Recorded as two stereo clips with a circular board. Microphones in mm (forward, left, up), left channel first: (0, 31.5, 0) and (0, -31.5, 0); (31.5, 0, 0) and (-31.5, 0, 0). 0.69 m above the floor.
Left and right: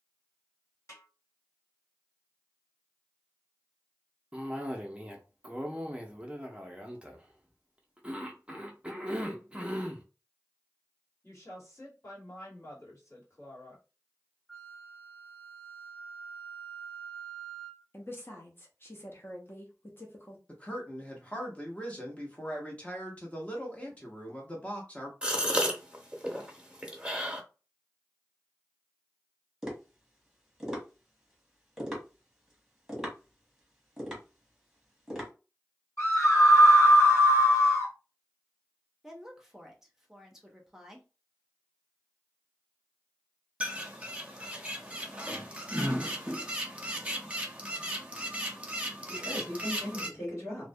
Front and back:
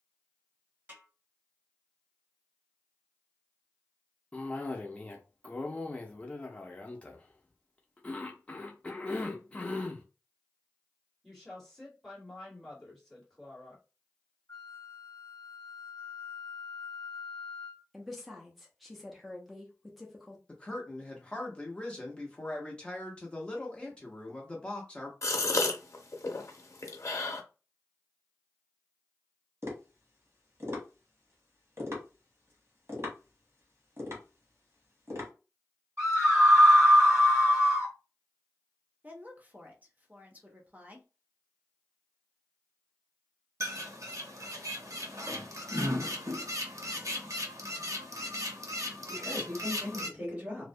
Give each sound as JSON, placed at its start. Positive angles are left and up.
{"t": 0.9, "sound": "a snare drum", "azimuth_deg": 120, "distance_m": 1.8}
{"t": 4.3, "sound": "a cough", "azimuth_deg": -35, "distance_m": 0.5}
{"t": 11.2, "sound": "a woman speaking", "azimuth_deg": 80, "distance_m": 1.5}
{"t": 14.5, "sound": "a flute", "azimuth_deg": 15, "distance_m": 0.8}
{"t": 17.9, "sound": "a woman speaking", "azimuth_deg": 90, "distance_m": 0.6}
{"t": 20.5, "sound": "a man speaking", "azimuth_deg": 50, "distance_m": 0.7}
{"t": 25.2, "sound": "a gasp", "azimuth_deg": -20, "distance_m": 0.5}
{"t": 29.6, "sound": "tapping", "azimuth_deg": -175, "distance_m": 1.1}
{"t": 36.0, "sound": "a scream", "azimuth_deg": 130, "distance_m": 1.9}
{"t": 39.0, "sound": "a woman speaking", "azimuth_deg": -165, "distance_m": 0.6}
{"t": 43.6, "sound": "a bird", "azimuth_deg": -160, "distance_m": 0.5}
{"t": 49.1, "sound": "a man speaking", "azimuth_deg": 120, "distance_m": 1.7}